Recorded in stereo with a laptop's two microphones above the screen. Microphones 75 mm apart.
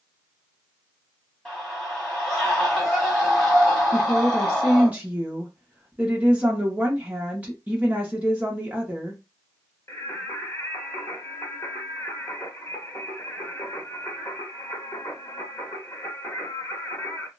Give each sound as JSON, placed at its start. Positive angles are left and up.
{"t": 1.4, "sound": "a scream", "side_deg": 10, "distance_m": 1.2}
{"t": 3.9, "sound": "a woman speaking", "side_deg": -20, "distance_m": 0.6}
{"t": 9.9, "sound": "singing", "side_deg": 45, "distance_m": 0.9}